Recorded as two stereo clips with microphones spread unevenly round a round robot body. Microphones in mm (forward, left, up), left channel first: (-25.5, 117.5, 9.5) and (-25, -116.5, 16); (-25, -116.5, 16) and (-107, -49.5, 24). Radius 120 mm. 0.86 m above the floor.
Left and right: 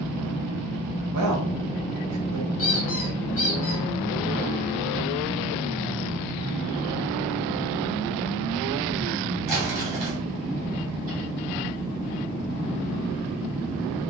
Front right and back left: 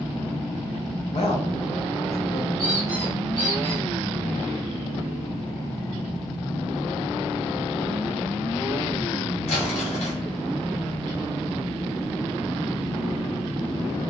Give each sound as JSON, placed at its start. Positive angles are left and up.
{"t": 1.1, "sound": "a woman speaking", "azimuth_deg": -65, "distance_m": 1.0}
{"t": 2.6, "sound": "a squeak", "azimuth_deg": 30, "distance_m": 2.0}
{"t": 9.5, "sound": "crumpling", "azimuth_deg": -15, "distance_m": 2.5}